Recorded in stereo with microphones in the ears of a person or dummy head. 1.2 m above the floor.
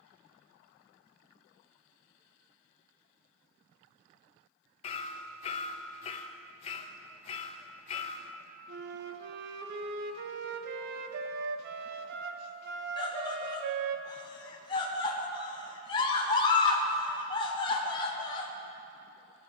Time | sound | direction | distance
4.8 | hammering | 30° left (ahead or behind) | 0.6 m
8.7 | a flute | 60° right (ahead or behind) | 0.7 m
13.0 | a scream | 25° left (ahead or behind) | 0.5 m